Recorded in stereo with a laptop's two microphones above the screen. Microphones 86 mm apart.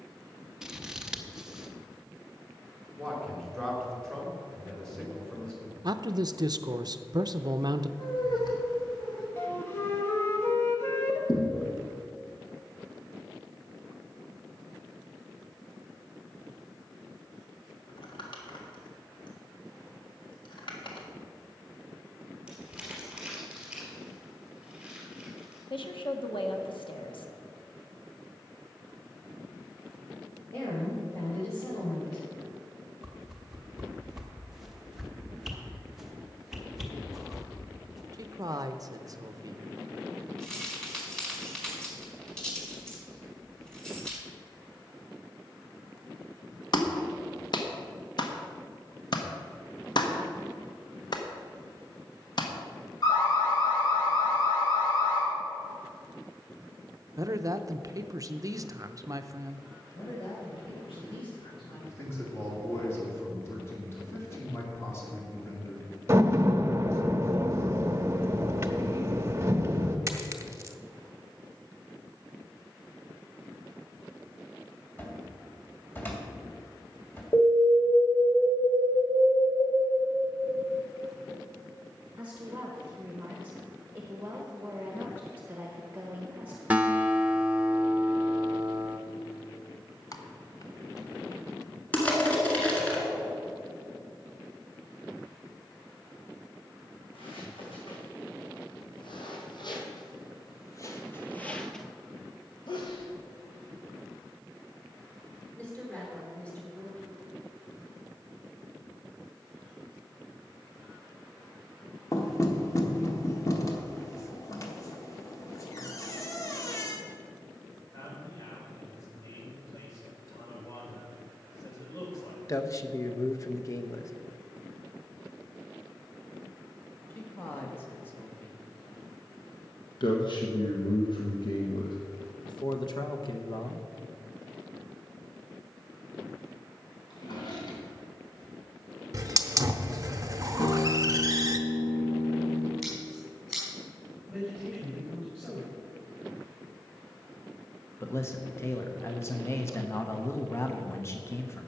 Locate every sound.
0.6 s scissors: 5° right (ahead or behind), 0.7 m
3.0 s a man speaking: 5° left (ahead or behind), 3 m
5.8 s a man speaking: 50° right (ahead or behind), 0.6 m
8.0 s laughter: 60° left (ahead or behind), 2.5 m
9.4 s a flute: 25° left (ahead or behind), 1.6 m
11.3 s a thud: 60° left (ahead or behind), 3.5 m
17.9 s crumpling: 70° left (ahead or behind), 1.7 m
22.5 s crumpling: 10° right (ahead or behind), 3 m
25.7 s a woman speaking: 75° left (ahead or behind), 1.5 m
30.5 s a woman speaking: 40° left (ahead or behind), 4 m
33.0 s a whoosh: centre (ahead or behind), 1.2 m
38.1 s a man speaking: 45° right (ahead or behind), 0.6 m
40.4 s keys jangling: 10° left (ahead or behind), 4.5 m
46.7 s a clap: 60° left (ahead or behind), 1.0 m
53.0 s an alarm: 50° left (ahead or behind), 5 m
57.2 s a woman speaking: 40° right (ahead or behind), 0.6 m
59.9 s a woman speaking: 85° left, 5 m
61.9 s a man speaking: 30° left (ahead or behind), 2.5 m
66.1 s a door slam: 30° right (ahead or behind), 0.9 m
70.1 s a dropped coin: 35° right (ahead or behind), 0.7 m
75.0 s a cupboard door: 20° left (ahead or behind), 2.5 m
77.3 s an alarm: 20° left (ahead or behind), 1.8 m
82.2 s a woman speaking: 20° right (ahead or behind), 1.1 m
86.7 s a guitar: 15° right (ahead or behind), 1.1 m
90.1 s typing on a keyboard: 45° left (ahead or behind), 1.1 m
91.9 s crushing: 20° left (ahead or behind), 1.9 m
97.1 s footsteps: 75° left (ahead or behind), 4 m; by 101.9 s centre (ahead or behind), 1.3 m
102.7 s a sneeze: 65° left (ahead or behind), 1.1 m
105.5 s a woman speaking: 15° left (ahead or behind), 3.5 m
112.1 s knocking: 40° left (ahead or behind), 1.7 m
117.9 s a man speaking: 40° left (ahead or behind), 5 m
122.5 s a man speaking: 40° left (ahead or behind), 0.7 m
127.1 s a man speaking: 25° left (ahead or behind), 1.8 m
130.0 s a man speaking: 65° left (ahead or behind), 1.3 m
132.4 s a man speaking: 60° left (ahead or behind), 1.2 m
137.1 s a drawer: 55° left (ahead or behind), 3 m
139.1 s a hiss: 40° right (ahead or behind), 0.7 m
140.6 s a guitar: 60° left (ahead or behind), 1.5 m
142.8 s scissors: 5° left (ahead or behind), 4.5 m
144.3 s a man speaking: 10° left (ahead or behind), 4 m
148.0 s a man speaking: 30° left (ahead or behind), 0.9 m